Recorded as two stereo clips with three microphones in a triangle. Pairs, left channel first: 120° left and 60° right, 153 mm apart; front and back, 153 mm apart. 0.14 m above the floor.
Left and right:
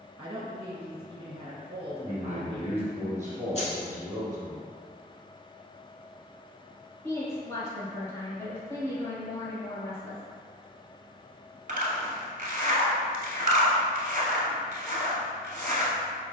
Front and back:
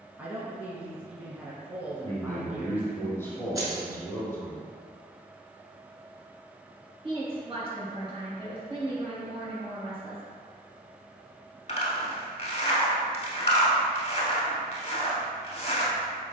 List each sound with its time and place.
0.2 s a woman speaking: 115° right, 1.1 m
2.0 s a man speaking: 35° right, 1.0 m
3.5 s keys jangling: 120° left, 1.0 m
7.0 s a woman speaking: 175° left, 1.5 m
11.7 s a zipper: 35° right, 0.9 m